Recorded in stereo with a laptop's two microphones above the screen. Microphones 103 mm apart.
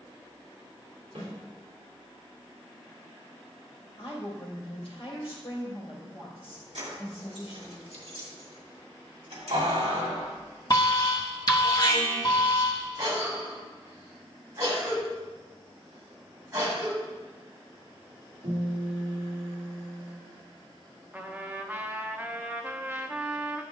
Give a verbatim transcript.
I will bring the entire spring home at once, and so we shall do.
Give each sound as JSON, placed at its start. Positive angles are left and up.
{"t": 1.1, "sound": "a snare drum", "side_deg": -60, "distance_m": 3.0}
{"t": 4.0, "sound": "a woman speaking", "side_deg": 70, "distance_m": 3.5}
{"t": 6.8, "sound": "keys jangling", "side_deg": -85, "distance_m": 1.8}
{"t": 10.7, "sound": "an alarm", "side_deg": 40, "distance_m": 1.3}
{"t": 13.0, "sound": "a cough", "side_deg": -30, "distance_m": 2.5}
{"t": 18.4, "sound": "a guitar", "side_deg": -55, "distance_m": 3.5}
{"t": 21.1, "sound": "a trumpet", "side_deg": -15, "distance_m": 0.8}